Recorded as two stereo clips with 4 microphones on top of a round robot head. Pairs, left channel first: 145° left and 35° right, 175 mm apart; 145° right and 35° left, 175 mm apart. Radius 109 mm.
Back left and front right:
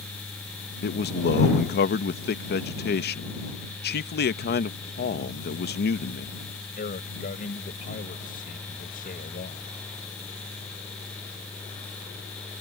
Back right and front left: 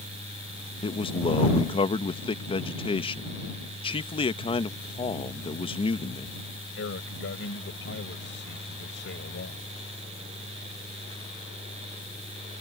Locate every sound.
0.8 s a man speaking: 155° left
6.8 s a man speaking: 170° right